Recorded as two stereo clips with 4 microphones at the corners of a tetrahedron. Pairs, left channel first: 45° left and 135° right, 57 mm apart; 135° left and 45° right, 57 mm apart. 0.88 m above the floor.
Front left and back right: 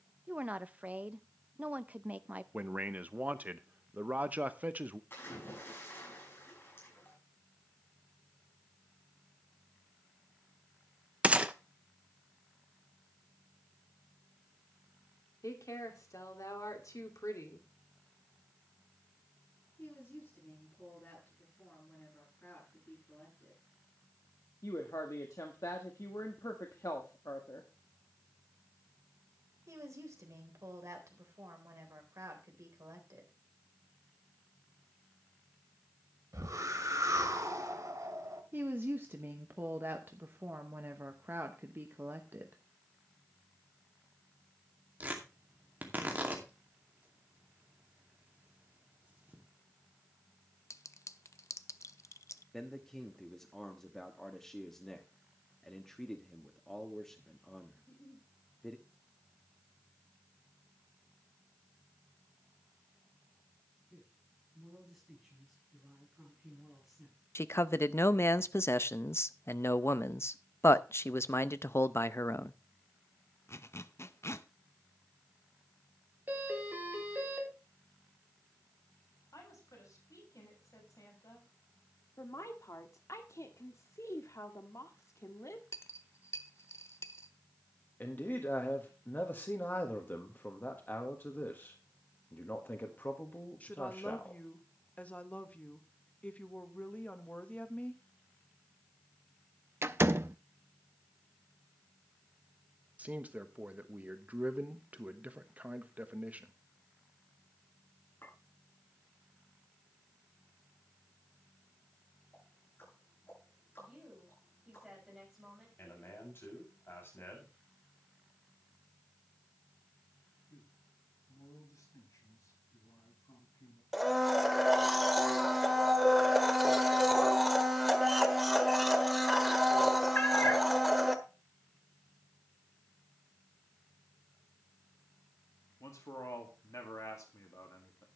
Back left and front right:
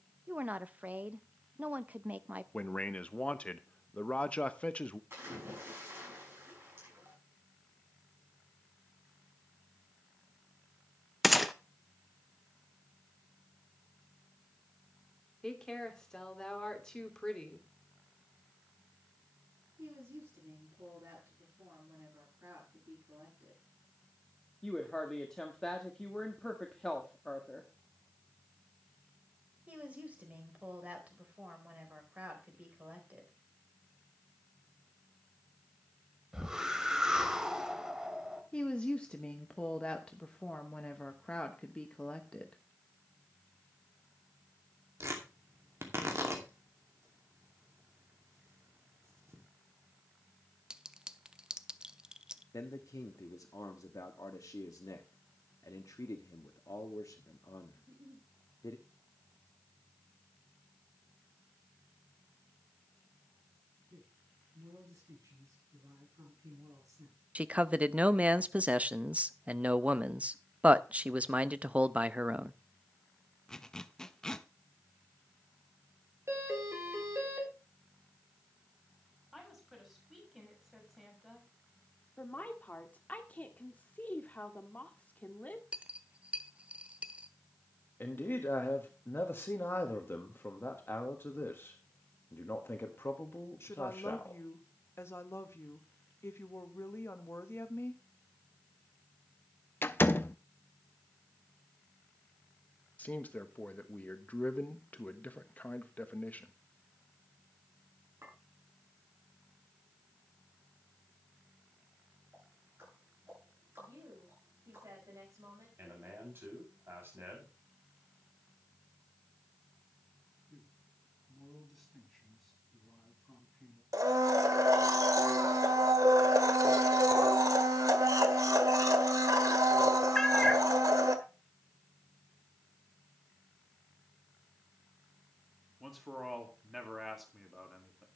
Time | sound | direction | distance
0.3 | a woman speaking | 90° right | 0.6 m
2.5 | a man speaking | 175° right | 0.7 m
5.1 | a splash | straight ahead | 6.5 m
11.2 | a gunshot | 130° right | 0.7 m
15.4 | a woman speaking | 55° left | 2.5 m
19.8 | a woman speaking | 15° right | 8.5 m
24.6 | a woman speaking | 55° left | 1.4 m
29.7 | a woman speaking | 110° right | 4 m
36.3 | a whoosh | 125° right | 1.5 m
38.5 | a woman speaking | 165° right | 1.0 m
45.0 | tearing paper | 80° right | 2.5 m
50.7 | a clink | 30° left | 0.5 m
52.5 | a man speaking | 130° left | 1.2 m
57.8 | a giggle | 10° right | 5.5 m
63.9 | a man speaking | 50° right | 6.5 m
67.3 | a man speaking | 15° left | 0.6 m
73.5 | a zipper | 55° left | 0.6 m
76.3 | a doorbell | 80° right | 3.5 m
79.3 | a woman speaking | 40° left | 6 m
82.2 | a woman speaking | 70° left | 1.7 m
85.7 | a dropped coin | 20° left | 1.0 m
88.0 | a man speaking | 95° left | 1.5 m
93.6 | a woman speaking | 105° left | 1.4 m
99.8 | a door slam | 175° right | 0.6 m
103.0 | a man speaking | straight behind | 1.2 m
108.2 | a clink | 5° right | 7.5 m
112.3 | ticking | straight ahead | 8 m
113.8 | a woman speaking | 50° right | 6.5 m
115.8 | a man speaking | straight ahead | 7 m
120.5 | a man speaking | 45° left | 5.5 m
123.9 | a blender | 45° right | 1.3 m
130.2 | a cat meowing | 60° left | 1.0 m
135.8 | a man speaking | 40° left | 2 m